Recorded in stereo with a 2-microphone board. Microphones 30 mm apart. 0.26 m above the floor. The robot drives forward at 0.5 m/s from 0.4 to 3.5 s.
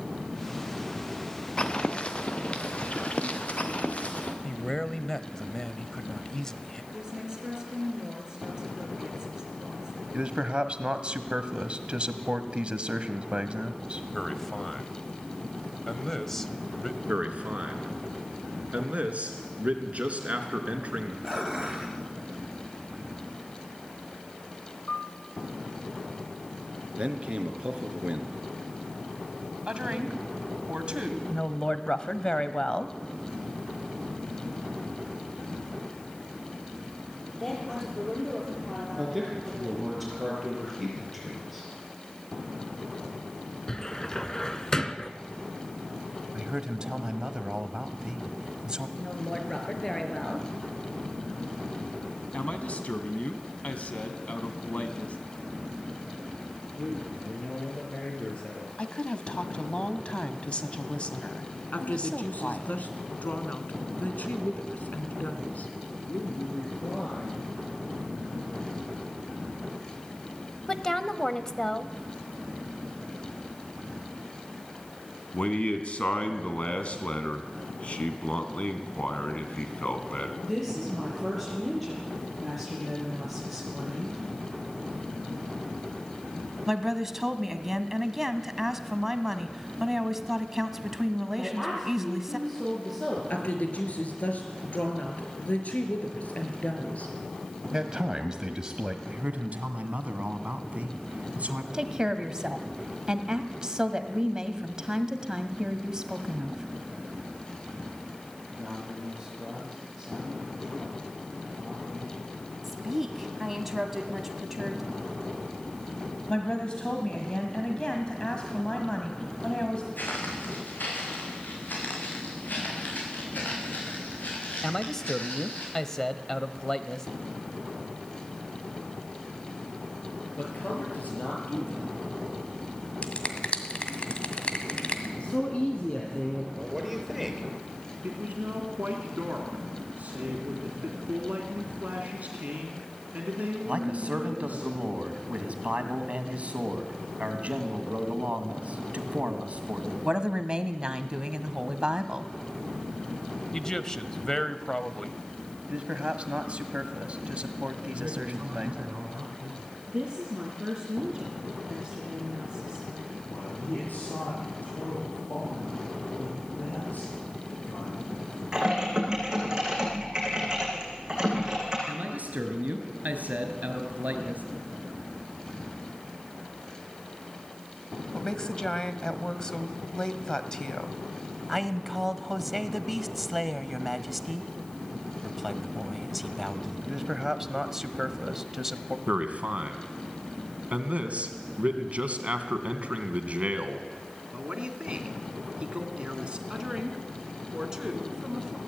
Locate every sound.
1.6 s footsteps: 30° left (ahead or behind), 1.7 m; by 4.3 s 50° left (ahead or behind), 4 m
4.4 s a man speaking: 20° left (ahead or behind), 0.9 m
6.9 s a woman speaking: 25° right (ahead or behind), 4.5 m
10.1 s a man speaking: 40° right (ahead or behind), 1.3 m
14.1 s a man speaking: 10° left (ahead or behind), 1.2 m
17.1 s a man speaking: 50° right (ahead or behind), 3.5 m
21.2 s dishes clattering: 15° right (ahead or behind), 2.5 m
24.9 s a piano: 40° left (ahead or behind), 1.8 m
26.9 s a man speaking: 40° right (ahead or behind), 3 m
29.7 s a woman speaking: 40° right (ahead or behind), 2 m
31.3 s a woman speaking: 30° left (ahead or behind), 1.1 m
37.4 s a woman speaking: 15° left (ahead or behind), 8 m
39.0 s a man speaking: 5° right (ahead or behind), 7.5 m
43.7 s a cupboard door: 20° left (ahead or behind), 1.0 m
46.3 s a man speaking: 30° right (ahead or behind), 1.1 m
49.0 s a woman speaking: 20° left (ahead or behind), 4 m
52.3 s a man speaking: 55° left (ahead or behind), 2 m
56.7 s a man speaking: 40° left (ahead or behind), 6.5 m
58.8 s a woman speaking: 40° left (ahead or behind), 1.6 m
61.7 s a woman speaking: 65° left (ahead or behind), 2.5 m
66.0 s a man speaking: 40° left (ahead or behind), 4 m
70.7 s a woman speaking: 20° left (ahead or behind), 1.1 m
75.3 s a man speaking: 45° left (ahead or behind), 2.5 m
80.4 s a woman speaking: centre (ahead or behind), 7.5 m
86.7 s a woman speaking: 10° right (ahead or behind), 1.6 m
91.4 s a woman speaking: 25° left (ahead or behind), 7 m
93.3 s a woman speaking: 50° left (ahead or behind), 4 m
97.7 s a man speaking: 25° right (ahead or behind), 1.2 m
99.0 s a man speaking: 55° right (ahead or behind), 1.9 m
101.7 s a woman speaking: 25° right (ahead or behind), 1.7 m
108.5 s a man speaking: 20° right (ahead or behind), 6.5 m
112.6 s a woman speaking: 10° right (ahead or behind), 1.5 m
116.3 s a woman speaking: 35° left (ahead or behind), 2 m
120.0 s footsteps: 85° left, 8 m; by 125.6 s 70° left (ahead or behind), 13.5 m
124.6 s a man speaking: 20° left (ahead or behind), 1.0 m
130.4 s a man speaking: 75° left (ahead or behind), 7 m
133.0 s a finger snap: 45° left (ahead or behind), 1.9 m
135.2 s a man speaking: 45° left (ahead or behind), 2.5 m
136.6 s a man speaking: centre (ahead or behind), 4.5 m
138.0 s a man speaking: 65° right (ahead or behind), 3 m
143.7 s a man speaking: 50° right (ahead or behind), 2.5 m
150.0 s a woman speaking: 30° right (ahead or behind), 1.4 m
153.5 s a man speaking: 20° left (ahead or behind), 0.9 m
155.7 s a man speaking: 45° right (ahead or behind), 1.3 m
157.9 s a man speaking: 60° right (ahead or behind), 3.5 m
159.9 s a woman speaking: 30° right (ahead or behind), 3 m
163.3 s a man speaking: 75° left (ahead or behind), 8 m
168.5 s typing on a keyboard: 25° right (ahead or behind), 8.5 m
171.9 s a man speaking: 65° right (ahead or behind), 3.5 m
178.1 s a woman speaking: 25° left (ahead or behind), 1.4 m
181.5 s a man speaking: 5° right (ahead or behind), 1.0 m
186.9 s a man speaking: 15° right (ahead or behind), 1.1 m
189.1 s a man speaking: 50° right (ahead or behind), 2.0 m
194.3 s a man speaking: 35° right (ahead or behind), 2.5 m
196.5 s a woman speaking: 25° right (ahead or behind), 3.5 m